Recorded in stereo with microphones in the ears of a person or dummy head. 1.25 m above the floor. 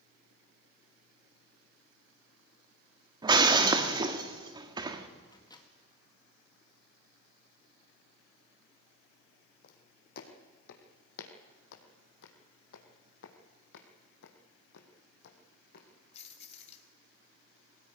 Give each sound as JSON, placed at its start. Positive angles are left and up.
{"t": 3.2, "sound": "breaking glass", "side_deg": -20, "distance_m": 1.3}
{"t": 5.2, "sound": "a microwave", "side_deg": 25, "distance_m": 1.8}
{"t": 9.6, "sound": "footsteps", "side_deg": 50, "distance_m": 3.5}
{"t": 16.1, "sound": "keys jangling", "side_deg": 35, "distance_m": 2.5}